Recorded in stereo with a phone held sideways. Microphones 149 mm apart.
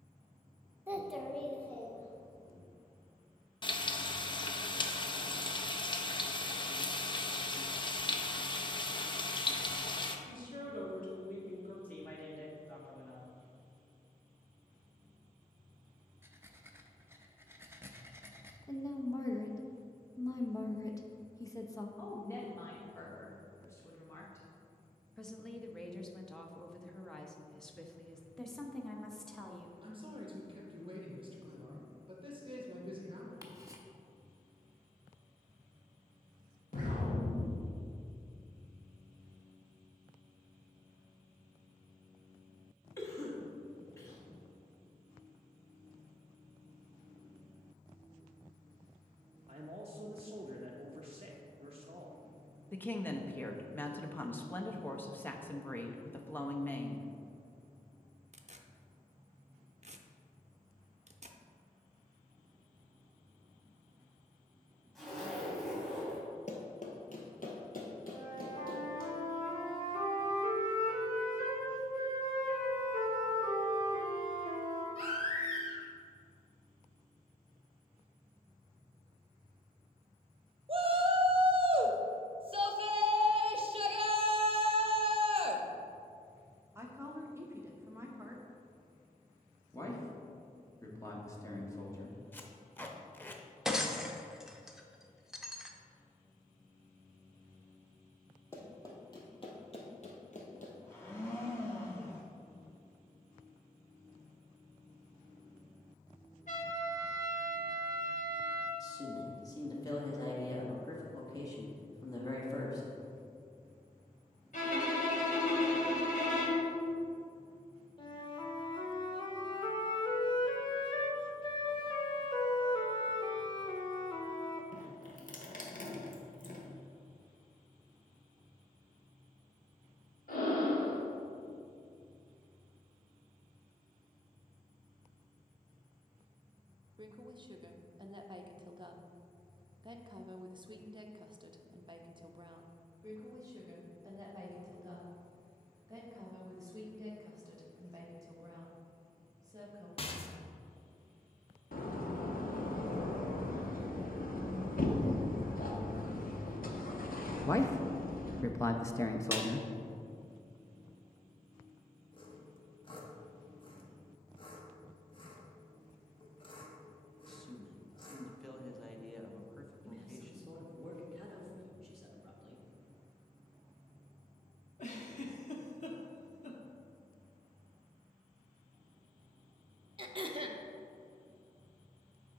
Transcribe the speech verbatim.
The dirty pig. Be sure to go to Weeping Brook Tea by David Doctor Manal. And now Margaret, my Margaret, he said softly. Oh, never mind her, Earthswood remarked. Presently the raiders went off over the horizon as swiftly as... There's something I must tell you. I'm sorry to have kept you waiting, Mister Glenarm, but this is my busy hour. I am also the soldier that overset your stall. The king then appeared, mounted upon a splendid horse of Saxon breed with a flowing mane. Replied the staring soldier. Suman seemed to fill his idea of a perfect location from the very first. Sprinkle with sugar and let bake until done. Then cover with sweetened egg custard and bake until brown. Sprinkle with sugar and let bake until done. Then cover with sweetened egg custard and bake until brown. Serve cold. Wife, replied the staring soldier.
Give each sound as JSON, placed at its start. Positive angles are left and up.
{"t": 0.9, "sound": "a child speaking", "side_deg": -15, "distance_m": 0.8}
{"t": 3.6, "sound": "frying", "side_deg": 30, "distance_m": 0.5}
{"t": 10.3, "sound": "a woman speaking", "side_deg": 65, "distance_m": 1.6}
{"t": 11.8, "sound": "a man speaking", "side_deg": 10, "distance_m": 1.8}
{"t": 16.2, "sound": "breathing", "side_deg": -15, "distance_m": 0.5}
{"t": 18.7, "sound": "a woman speaking", "side_deg": 20, "distance_m": 0.7}
{"t": 22.0, "sound": "a woman speaking", "side_deg": 20, "distance_m": 1.0}
{"t": 25.2, "sound": "a woman speaking", "side_deg": 5, "distance_m": 0.9}
{"t": 28.4, "sound": "a woman speaking", "side_deg": 0, "distance_m": 0.9}
{"t": 29.8, "sound": "a man speaking", "side_deg": -35, "distance_m": 1.0}
{"t": 33.4, "sound": "ticking", "side_deg": -20, "distance_m": 0.7}
{"t": 36.7, "sound": "an explosion", "side_deg": 60, "distance_m": 2.0}
{"t": 43.0, "sound": "a cough", "side_deg": 20, "distance_m": 1.5}
{"t": 49.5, "sound": "a man speaking", "side_deg": -45, "distance_m": 0.6}
{"t": 52.7, "sound": "a woman speaking", "side_deg": 15, "distance_m": 0.7}
{"t": 58.3, "sound": "tearing paper", "side_deg": -50, "distance_m": 0.5}
{"t": 65.0, "sound": "a zipper", "side_deg": 0, "distance_m": 2.5}
{"t": 66.5, "sound": "running footsteps", "side_deg": 50, "distance_m": 1.2}
{"t": 68.1, "sound": "a flute", "side_deg": 65, "distance_m": 1.7}
{"t": 75.0, "sound": "a baby crying", "side_deg": 40, "distance_m": 2.0}
{"t": 80.7, "sound": "a shout", "side_deg": -40, "distance_m": 0.8}
{"t": 86.8, "sound": "a woman speaking", "side_deg": -15, "distance_m": 0.9}
{"t": 89.7, "sound": "a man speaking", "side_deg": 20, "distance_m": 1.3}
{"t": 92.3, "sound": "tape being pulled", "side_deg": 15, "distance_m": 0.7}
{"t": 93.7, "sound": "breaking glass", "side_deg": -5, "distance_m": 0.7}
{"t": 98.5, "sound": "running footsteps", "side_deg": 15, "distance_m": 1.7}
{"t": 100.8, "sound": "a blender", "side_deg": 15, "distance_m": 1.3}
{"t": 106.5, "sound": "a trumpet", "side_deg": 55, "distance_m": 1.4}
{"t": 108.8, "sound": "a man speaking", "side_deg": 25, "distance_m": 1.4}
{"t": 114.5, "sound": "a violin", "side_deg": 60, "distance_m": 2.5}
{"t": 118.0, "sound": "a flute", "side_deg": 30, "distance_m": 0.7}
{"t": 124.7, "sound": "dripping", "side_deg": 60, "distance_m": 1.1}
{"t": 130.3, "sound": "breathing", "side_deg": 75, "distance_m": 2.5}
{"t": 137.0, "sound": "a woman speaking", "side_deg": -30, "distance_m": 0.6}
{"t": 143.0, "sound": "a woman speaking", "side_deg": -25, "distance_m": 1.1}
{"t": 150.0, "sound": "a rattle", "side_deg": 40, "distance_m": 0.6}
{"t": 151.7, "sound": "a door slam", "side_deg": 70, "distance_m": 0.7}
{"t": 157.4, "sound": "a man speaking", "side_deg": 20, "distance_m": 0.5}
{"t": 159.3, "sound": "a snare drum", "side_deg": -15, "distance_m": 0.8}
{"t": 162.1, "sound": "sawing", "side_deg": 35, "distance_m": 1.0}
{"t": 167.3, "sound": "a man speaking", "side_deg": 0, "distance_m": 0.7}
{"t": 169.8, "sound": "a man speaking", "side_deg": 0, "distance_m": 1.1}
{"t": 174.8, "sound": "a giggle", "side_deg": 55, "distance_m": 0.9}
{"t": 180.0, "sound": "throat clearing", "side_deg": -35, "distance_m": 0.6}